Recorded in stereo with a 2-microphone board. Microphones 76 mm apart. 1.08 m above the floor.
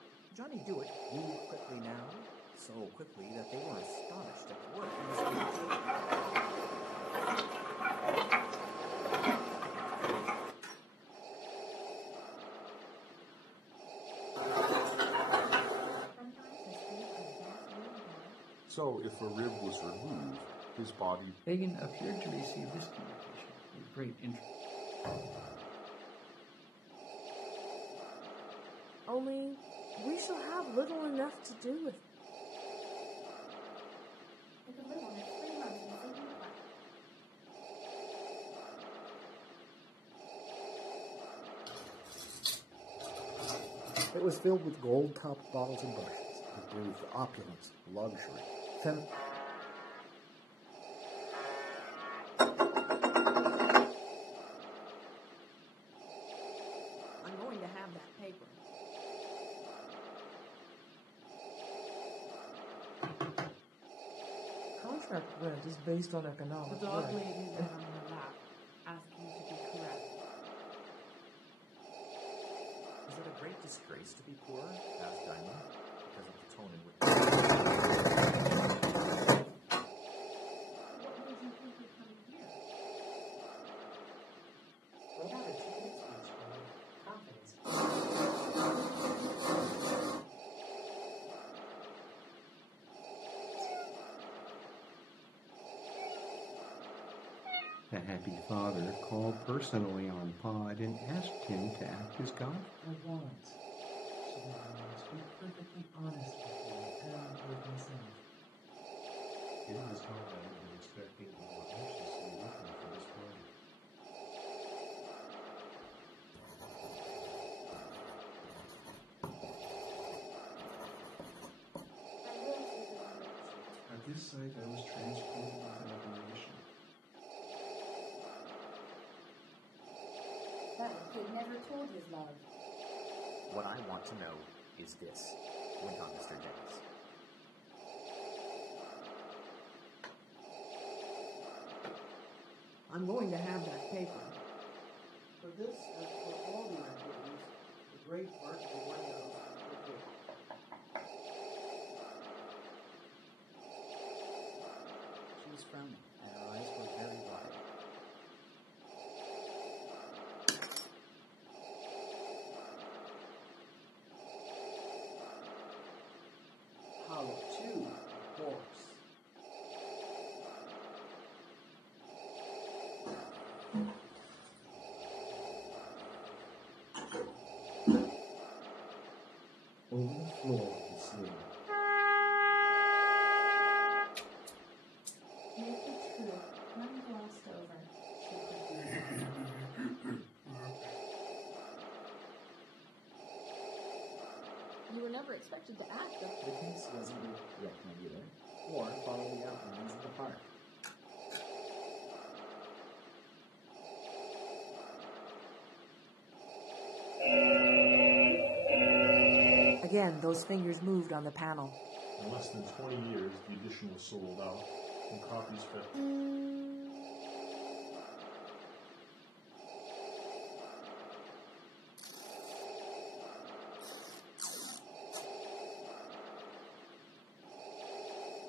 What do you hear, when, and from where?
0.3 s a man speaking: 40° right (ahead or behind), 0.7 m
4.8 s dishes clattering: 10° right (ahead or behind), 0.9 m
10.6 s a squeak: 40° right (ahead or behind), 1.9 m
14.4 s dishes clattering: 65° right (ahead or behind), 1.9 m
16.2 s a woman speaking: 35° right (ahead or behind), 6.5 m
18.7 s a man speaking: 65° right (ahead or behind), 0.8 m
21.5 s a man speaking: 25° left (ahead or behind), 1.0 m
25.0 s a thud: 5° right (ahead or behind), 4 m
29.1 s a woman speaking: 35° right (ahead or behind), 0.6 m
34.7 s a woman speaking: 25° right (ahead or behind), 5.5 m
41.7 s keys jangling: 85° right, 4 m
44.1 s a man speaking: 45° right (ahead or behind), 0.6 m
49.1 s a buzzer: 15° right (ahead or behind), 5.5 m
52.4 s dishes clattering: 35° right (ahead or behind), 0.8 m
57.2 s a woman speaking: 5° left (ahead or behind), 0.9 m
63.0 s knocking: 60° right (ahead or behind), 2 m
64.8 s a woman speaking: 40° right (ahead or behind), 0.8 m
66.7 s a woman speaking: 15° right (ahead or behind), 1.3 m
73.1 s a man speaking: 35° right (ahead or behind), 1.0 m
77.0 s a rattle: 45° left (ahead or behind), 1.0 m
80.9 s a woman speaking: 45° right (ahead or behind), 5.5 m
85.2 s a man speaking: 35° right (ahead or behind), 3.5 m
87.7 s sawing: 75° right (ahead or behind), 4 m
93.6 s a cat meowing: 40° right (ahead or behind), 0.5 m
97.9 s a man speaking: 20° left (ahead or behind), 0.6 m
102.8 s a woman speaking: centre (ahead or behind), 4 m
109.7 s a man speaking: centre (ahead or behind), 4 m
115.8 s writing: 55° left (ahead or behind), 1.4 m
122.2 s a woman speaking: 45° right (ahead or behind), 4 m
123.9 s a man speaking: 20° right (ahead or behind), 1.5 m
130.8 s a woman speaking: 50° right (ahead or behind), 2 m
133.5 s a man speaking: 45° right (ahead or behind), 0.6 m
140.0 s a clap: 15° right (ahead or behind), 5.5 m
142.9 s a woman speaking: 15° right (ahead or behind), 0.8 m
145.4 s a man speaking: 35° right (ahead or behind), 6 m
150.1 s knocking: 70° right (ahead or behind), 1.2 m
155.4 s a man speaking: 80° right, 0.9 m
160.5 s breaking glass: 45° right (ahead or behind), 0.9 m
167.0 s a woman speaking: 30° right (ahead or behind), 1.9 m
173.1 s a toilet flushing: 70° right (ahead or behind), 3 m
179.9 s a man speaking: 20° left (ahead or behind), 1.4 m
181.7 s a trumpet: 40° right (ahead or behind), 1.1 m
184.2 s a splash: 20° left (ahead or behind), 0.8 m
185.6 s a woman speaking: 45° right (ahead or behind), 6.5 m
188.7 s laughter: 25° left (ahead or behind), 2 m
194.9 s a woman speaking: 75° right (ahead or behind), 0.6 m
196.4 s a man speaking: 35° right (ahead or behind), 1.4 m
200.8 s a camera shutter: 45° left (ahead or behind), 1.3 m
207.2 s an alarm: 45° right (ahead or behind), 7 m
209.8 s a woman speaking: 45° right (ahead or behind), 0.5 m
212.2 s a man speaking: 60° right (ahead or behind), 1.4 m
215.9 s a guitar: 70° right (ahead or behind), 2 m
222.0 s tape being pulled: 65° left (ahead or behind), 0.9 m